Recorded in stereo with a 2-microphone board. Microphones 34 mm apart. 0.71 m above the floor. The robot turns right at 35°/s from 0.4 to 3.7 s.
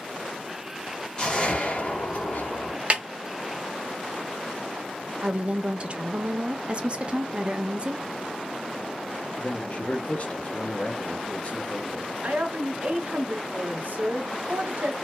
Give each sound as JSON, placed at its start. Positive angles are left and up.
{"t": 1.2, "sound": "a whoosh", "azimuth_deg": 25, "distance_m": 1.1}
{"t": 2.9, "sound": "a snare drum", "side_deg": -35, "distance_m": 0.9}
{"t": 5.2, "sound": "a woman speaking", "side_deg": -35, "distance_m": 0.6}
{"t": 9.4, "sound": "a man speaking", "side_deg": 45, "distance_m": 0.6}
{"t": 12.2, "sound": "a woman speaking", "side_deg": -60, "distance_m": 1.0}